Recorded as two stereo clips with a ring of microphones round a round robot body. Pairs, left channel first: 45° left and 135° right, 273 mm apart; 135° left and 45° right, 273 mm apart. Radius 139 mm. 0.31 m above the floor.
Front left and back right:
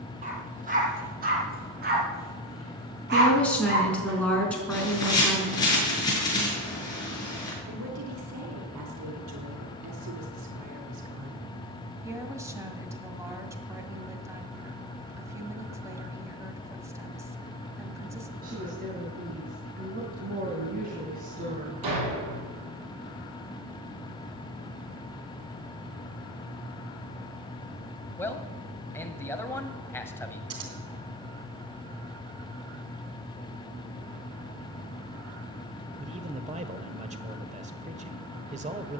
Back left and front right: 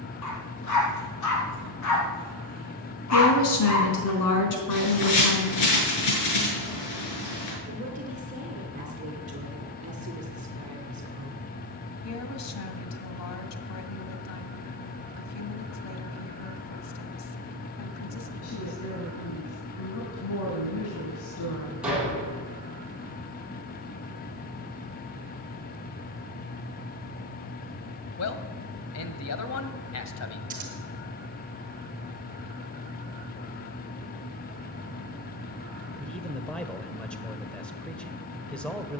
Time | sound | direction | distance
0.2 | a dog barking | 160° left | 2.5 m
3.1 | a woman speaking | 130° left | 4 m
4.7 | a bird | 120° left | 6.5 m
7.7 | a woman speaking | 110° right | 4.5 m
12.0 | a woman speaking | 145° left | 1.9 m
18.4 | a woman speaking | 170° left | 2.5 m
21.8 | a door slam | 130° right | 7 m
28.2 | a man speaking | 125° left | 1.6 m
30.5 | scissors | 105° right | 3 m
36.0 | a man speaking | 145° right | 1.3 m